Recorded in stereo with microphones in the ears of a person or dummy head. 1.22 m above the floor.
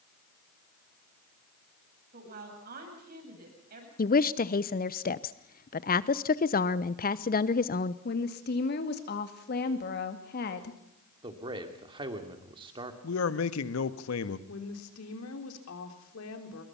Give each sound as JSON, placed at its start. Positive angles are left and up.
{"t": 2.1, "sound": "a woman speaking", "side_deg": -50, "distance_m": 7.5}
{"t": 4.0, "sound": "a woman speaking", "side_deg": 35, "distance_m": 0.8}
{"t": 8.1, "sound": "a woman speaking", "side_deg": 50, "distance_m": 2.0}
{"t": 11.2, "sound": "a man speaking", "side_deg": -25, "distance_m": 2.5}
{"t": 13.0, "sound": "a man speaking", "side_deg": 75, "distance_m": 1.4}
{"t": 14.5, "sound": "a woman speaking", "side_deg": 75, "distance_m": 3.5}